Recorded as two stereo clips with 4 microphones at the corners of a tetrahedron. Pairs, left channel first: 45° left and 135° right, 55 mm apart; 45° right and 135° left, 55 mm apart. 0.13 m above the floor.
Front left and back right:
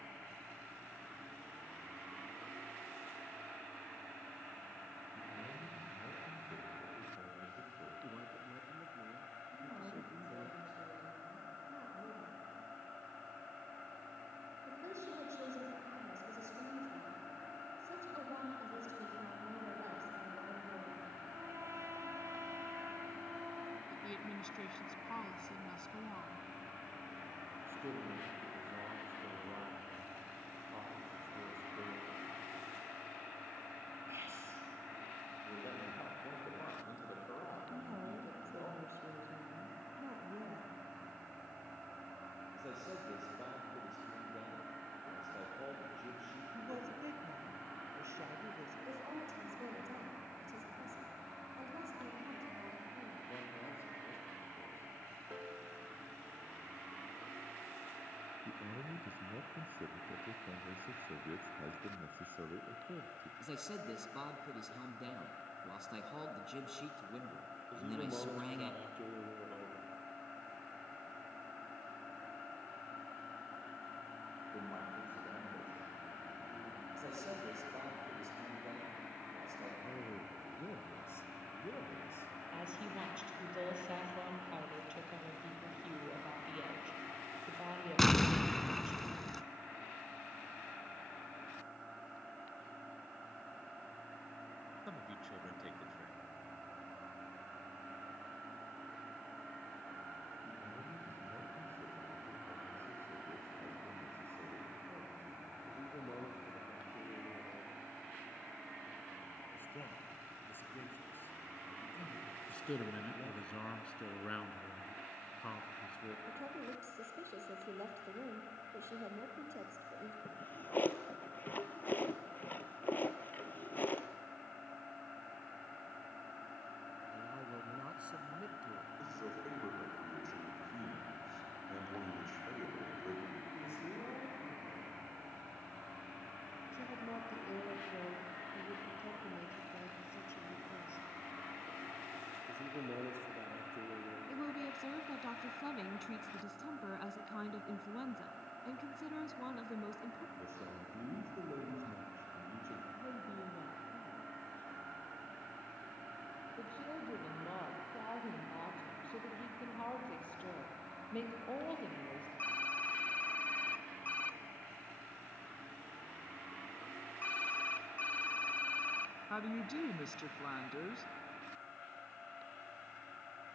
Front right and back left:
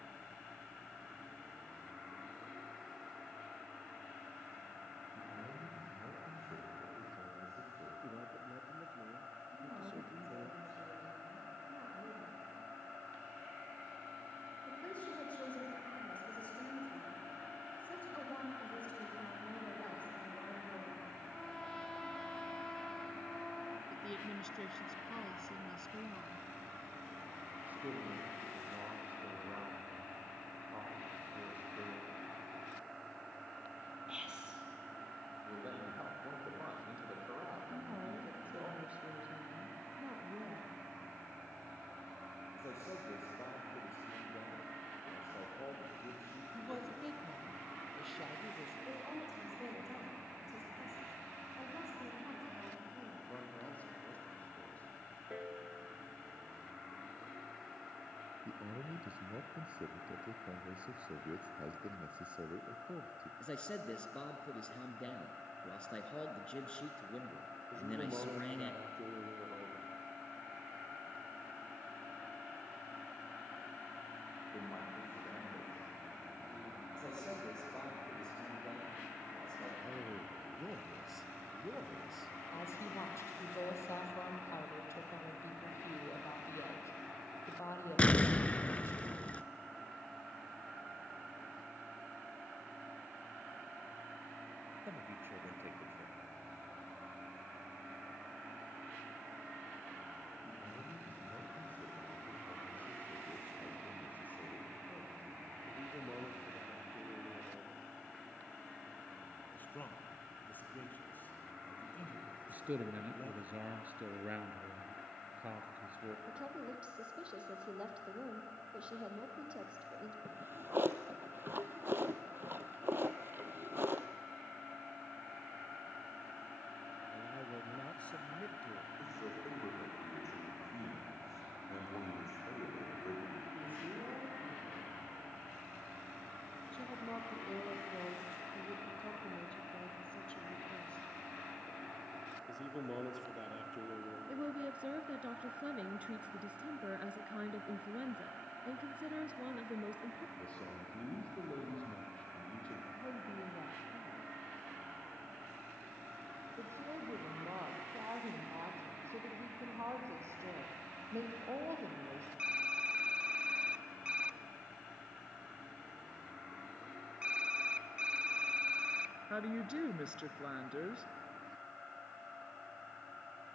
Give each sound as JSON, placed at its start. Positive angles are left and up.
{"t": 5.2, "sound": "a man speaking", "azimuth_deg": 115, "distance_m": 5.5}
{"t": 8.0, "sound": "a man speaking", "azimuth_deg": -175, "distance_m": 1.9}
{"t": 9.5, "sound": "a woman speaking", "azimuth_deg": 150, "distance_m": 8.0}
{"t": 14.7, "sound": "a woman speaking", "azimuth_deg": -110, "distance_m": 6.5}
{"t": 21.3, "sound": "a trumpet", "azimuth_deg": -120, "distance_m": 2.5}
{"t": 23.9, "sound": "a woman speaking", "azimuth_deg": 10, "distance_m": 1.1}
{"t": 27.6, "sound": "a man speaking", "azimuth_deg": -170, "distance_m": 5.0}
{"t": 34.1, "sound": "whispering", "azimuth_deg": -155, "distance_m": 2.0}
{"t": 35.5, "sound": "a man speaking", "azimuth_deg": 70, "distance_m": 5.0}
{"t": 37.7, "sound": "a woman speaking", "azimuth_deg": -160, "distance_m": 4.5}
{"t": 42.5, "sound": "a man speaking", "azimuth_deg": -45, "distance_m": 4.0}
{"t": 46.5, "sound": "a woman speaking", "azimuth_deg": -135, "distance_m": 3.0}
{"t": 48.9, "sound": "a woman speaking", "azimuth_deg": -140, "distance_m": 8.5}
{"t": 53.3, "sound": "a man speaking", "azimuth_deg": 15, "distance_m": 5.5}
{"t": 55.3, "sound": "a piano", "azimuth_deg": -175, "distance_m": 1.0}
{"t": 58.5, "sound": "a man speaking", "azimuth_deg": -170, "distance_m": 1.6}
{"t": 63.4, "sound": "a man speaking", "azimuth_deg": -65, "distance_m": 1.7}
{"t": 67.7, "sound": "a man speaking", "azimuth_deg": 160, "distance_m": 3.5}
{"t": 74.5, "sound": "a man speaking", "azimuth_deg": -5, "distance_m": 8.5}
{"t": 76.9, "sound": "a man speaking", "azimuth_deg": -120, "distance_m": 9.5}
{"t": 79.8, "sound": "a man speaking", "azimuth_deg": 50, "distance_m": 2.0}
{"t": 82.5, "sound": "a woman speaking", "azimuth_deg": -65, "distance_m": 4.0}
{"t": 88.0, "sound": "an explosion", "azimuth_deg": -35, "distance_m": 0.6}
{"t": 94.9, "sound": "a man speaking", "azimuth_deg": 145, "distance_m": 1.6}
{"t": 100.5, "sound": "a man speaking", "azimuth_deg": -100, "distance_m": 6.5}
{"t": 105.7, "sound": "a man speaking", "azimuth_deg": 50, "distance_m": 3.0}
{"t": 109.5, "sound": "a man speaking", "azimuth_deg": 5, "distance_m": 3.0}
{"t": 112.5, "sound": "a man speaking", "azimuth_deg": 100, "distance_m": 1.5}
{"t": 116.3, "sound": "a woman speaking", "azimuth_deg": -160, "distance_m": 4.0}
{"t": 120.2, "sound": "a drawer", "azimuth_deg": 95, "distance_m": 1.1}
{"t": 127.1, "sound": "a man speaking", "azimuth_deg": -90, "distance_m": 1.4}
{"t": 129.0, "sound": "a man speaking", "azimuth_deg": -40, "distance_m": 6.5}
{"t": 133.5, "sound": "a man speaking", "azimuth_deg": 80, "distance_m": 7.5}
{"t": 136.7, "sound": "a woman speaking", "azimuth_deg": 20, "distance_m": 3.0}
{"t": 142.5, "sound": "a man speaking", "azimuth_deg": -130, "distance_m": 2.5}
{"t": 144.3, "sound": "a woman speaking", "azimuth_deg": 135, "distance_m": 1.1}
{"t": 150.4, "sound": "a man speaking", "azimuth_deg": -110, "distance_m": 3.5}
{"t": 152.9, "sound": "a man speaking", "azimuth_deg": 10, "distance_m": 2.5}
{"t": 156.6, "sound": "a woman speaking", "azimuth_deg": 105, "distance_m": 4.0}
{"t": 162.4, "sound": "typing on a keyboard", "azimuth_deg": 75, "distance_m": 0.8}
{"t": 169.3, "sound": "a woman speaking", "azimuth_deg": 110, "distance_m": 1.1}